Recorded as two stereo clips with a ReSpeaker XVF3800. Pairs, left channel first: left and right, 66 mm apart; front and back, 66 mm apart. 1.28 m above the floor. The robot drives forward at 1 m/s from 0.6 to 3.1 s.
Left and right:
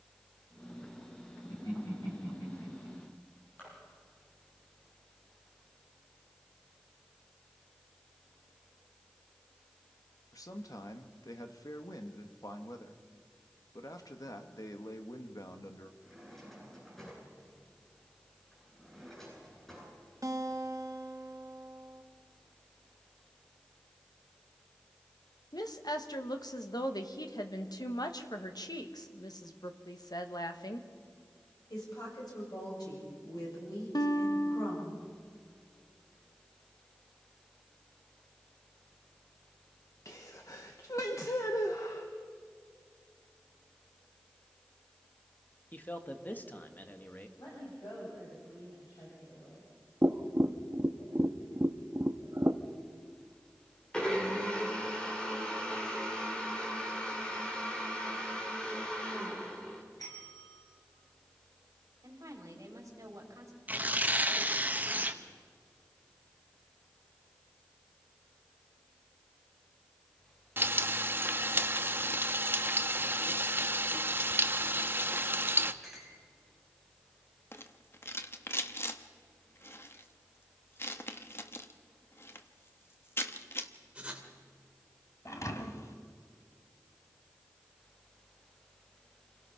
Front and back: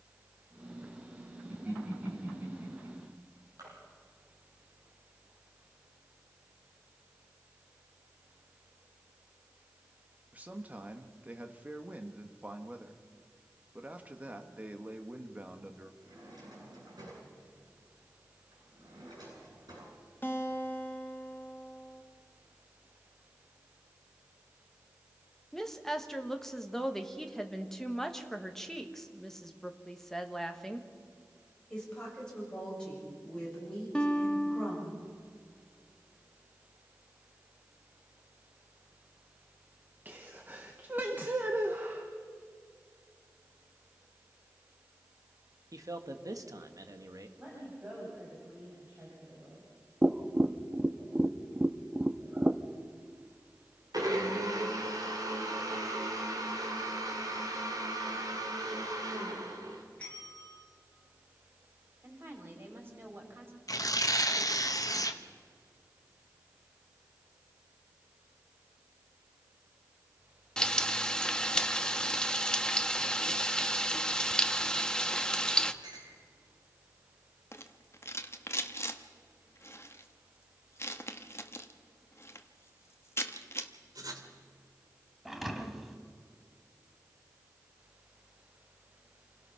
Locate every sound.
1.5 s laughter: 110° left, 9.5 m; by 2.9 s 120° left, 10.5 m
3.6 s a splash: 150° left, 8 m
10.3 s a man speaking: 115° left, 1.5 m
16.0 s a drawer: 170° left, 10 m
20.2 s a guitar: 60° right, 1.6 m
25.5 s a woman speaking: 85° left, 1.4 m
31.7 s a woman speaking: 75° left, 8 m
33.9 s a guitar: 75° left, 1.1 m
40.0 s a sneeze: 120° left, 1.3 m
45.7 s a man speaking: 150° left, 1.5 m
47.4 s a woman speaking: 115° left, 6 m
50.0 s tapping: 115° right, 0.8 m
53.9 s a blender: 165° left, 3 m
60.0 s a bell: 70° left, 5.5 m
62.0 s a woman speaking: 125° right, 4 m
63.7 s tearing paper: 25° right, 1.0 m
70.6 s frying: 70° right, 0.7 m
75.8 s a clink: straight behind, 4.5 m
77.5 s a rattle: 40° left, 1.0 m
84.0 s writing: 160° right, 2 m
85.2 s a thud: 95° left, 1.6 m